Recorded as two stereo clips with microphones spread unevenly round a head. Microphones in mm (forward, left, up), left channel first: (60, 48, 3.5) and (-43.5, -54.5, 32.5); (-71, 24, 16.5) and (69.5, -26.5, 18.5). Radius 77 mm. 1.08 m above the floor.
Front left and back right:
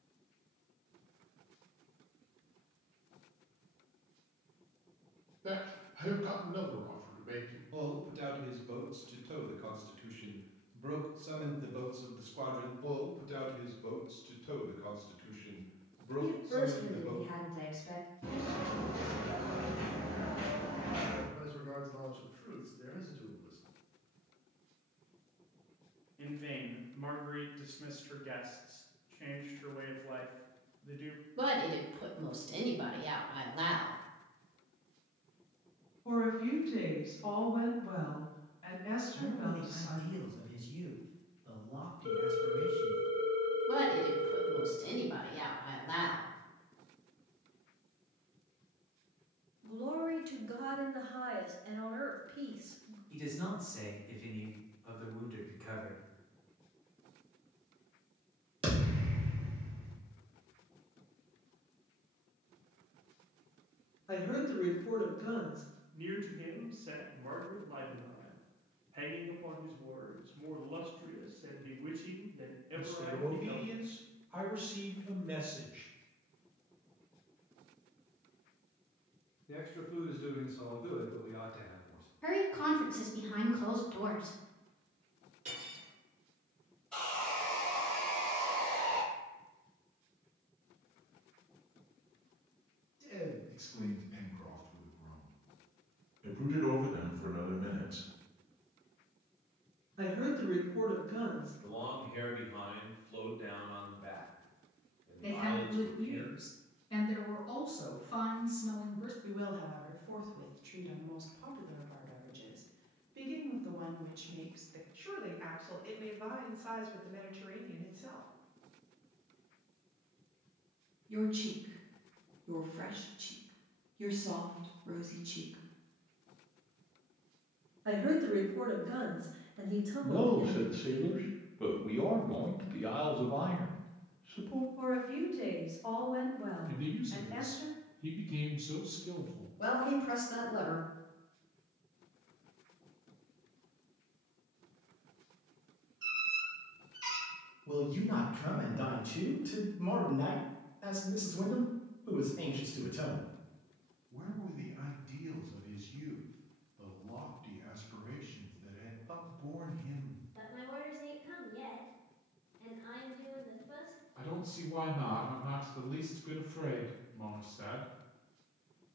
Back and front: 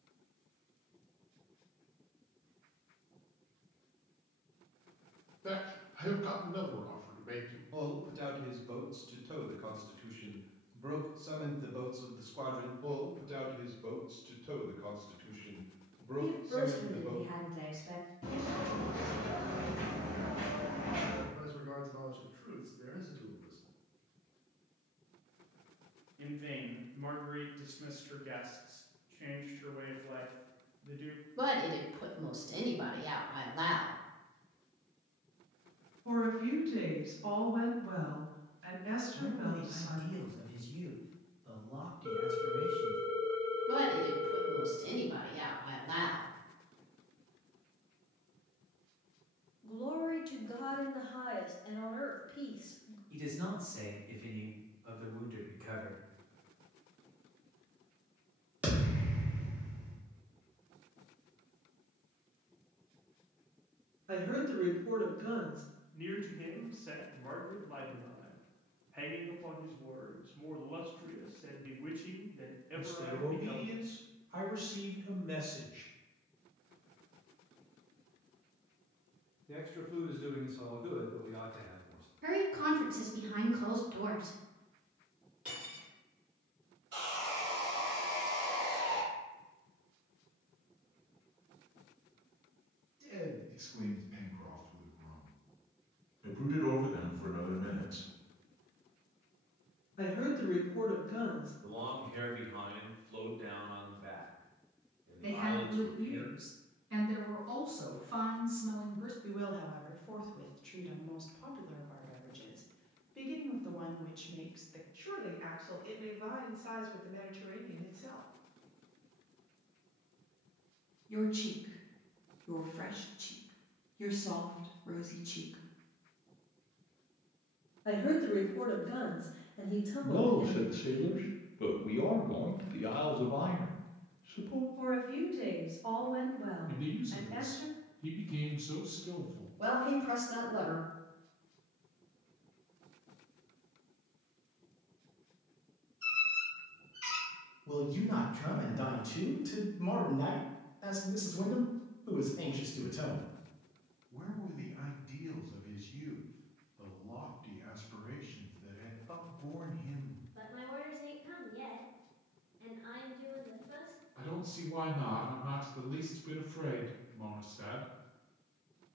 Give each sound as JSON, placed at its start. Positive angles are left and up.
{"t": 5.4, "sound": "a man speaking", "azimuth_deg": -90, "distance_m": 1.0}
{"t": 7.7, "sound": "a man speaking", "azimuth_deg": -85, "distance_m": 0.6}
{"t": 12.8, "sound": "a man speaking", "azimuth_deg": 45, "distance_m": 0.6}
{"t": 16.2, "sound": "a woman speaking", "azimuth_deg": -5, "distance_m": 1.2}
{"t": 18.2, "sound": "footsteps", "azimuth_deg": 130, "distance_m": 1.2}
{"t": 21.3, "sound": "a man speaking", "azimuth_deg": -30, "distance_m": 1.3}
{"t": 26.2, "sound": "a man speaking", "azimuth_deg": -35, "distance_m": 0.8}
{"t": 31.4, "sound": "a woman speaking", "azimuth_deg": -80, "distance_m": 0.5}
{"t": 36.0, "sound": "a woman speaking", "azimuth_deg": -15, "distance_m": 1.4}
{"t": 39.1, "sound": "a man speaking", "azimuth_deg": -70, "distance_m": 1.2}
{"t": 42.0, "sound": "a ringtone", "azimuth_deg": 10, "distance_m": 0.9}
{"t": 43.7, "sound": "a woman speaking", "azimuth_deg": -10, "distance_m": 0.7}
{"t": 49.6, "sound": "a woman speaking", "azimuth_deg": -140, "distance_m": 0.5}
{"t": 53.1, "sound": "a man speaking", "azimuth_deg": -30, "distance_m": 1.3}
{"t": 58.6, "sound": "a thud", "azimuth_deg": -100, "distance_m": 0.7}
{"t": 64.1, "sound": "a woman speaking", "azimuth_deg": -5, "distance_m": 0.8}
{"t": 65.9, "sound": "a man speaking", "azimuth_deg": -95, "distance_m": 0.8}
{"t": 72.7, "sound": "a man speaking", "azimuth_deg": -50, "distance_m": 1.3}
{"t": 79.5, "sound": "a man speaking", "azimuth_deg": 65, "distance_m": 0.6}
{"t": 82.2, "sound": "a woman speaking", "azimuth_deg": -30, "distance_m": 0.7}
{"t": 85.5, "sound": "cutlery clinking", "azimuth_deg": -100, "distance_m": 0.9}
{"t": 86.9, "sound": "sawing", "azimuth_deg": -40, "distance_m": 0.7}
{"t": 93.0, "sound": "a man speaking", "azimuth_deg": -15, "distance_m": 1.5}
{"t": 96.2, "sound": "a man speaking", "azimuth_deg": -85, "distance_m": 1.3}
{"t": 100.0, "sound": "a woman speaking", "azimuth_deg": 175, "distance_m": 1.0}
{"t": 101.6, "sound": "a man speaking", "azimuth_deg": -25, "distance_m": 1.4}
{"t": 105.2, "sound": "a woman speaking", "azimuth_deg": -15, "distance_m": 1.4}
{"t": 109.2, "sound": "a woman speaking", "azimuth_deg": -115, "distance_m": 0.8}
{"t": 114.9, "sound": "a woman speaking", "azimuth_deg": -50, "distance_m": 1.0}
{"t": 121.1, "sound": "a woman speaking", "azimuth_deg": -150, "distance_m": 0.6}
{"t": 127.8, "sound": "a woman speaking", "azimuth_deg": -150, "distance_m": 0.5}
{"t": 130.0, "sound": "a man speaking", "azimuth_deg": 125, "distance_m": 0.6}
{"t": 134.8, "sound": "a woman speaking", "azimuth_deg": -35, "distance_m": 1.1}
{"t": 136.7, "sound": "a man speaking", "azimuth_deg": -95, "distance_m": 1.1}
{"t": 139.6, "sound": "a woman speaking", "azimuth_deg": 25, "distance_m": 0.8}
{"t": 146.0, "sound": "a squeak", "azimuth_deg": -75, "distance_m": 1.4}
{"t": 147.7, "sound": "a man speaking", "azimuth_deg": 105, "distance_m": 0.7}
{"t": 154.1, "sound": "a man speaking", "azimuth_deg": -95, "distance_m": 0.6}
{"t": 160.3, "sound": "a woman speaking", "azimuth_deg": -20, "distance_m": 1.0}
{"t": 164.2, "sound": "a man speaking", "azimuth_deg": -10, "distance_m": 1.0}